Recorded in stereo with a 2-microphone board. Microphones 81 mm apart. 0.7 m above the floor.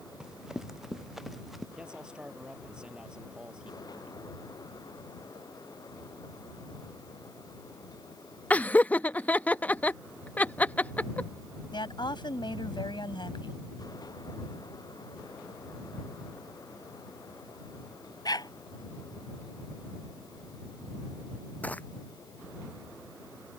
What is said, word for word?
Guess I'll start her up and send out some false heat. That often made her very unhappy.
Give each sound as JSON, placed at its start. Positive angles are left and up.
{"t": 0.2, "sound": "running footsteps", "side_deg": -10}
{"t": 1.8, "sound": "a man speaking", "side_deg": -10}
{"t": 8.5, "sound": "laughter", "side_deg": 20}
{"t": 11.7, "sound": "a woman speaking", "side_deg": 80}
{"t": 18.2, "sound": "a dog barking", "side_deg": 55}
{"t": 21.6, "sound": "crushing", "side_deg": 20}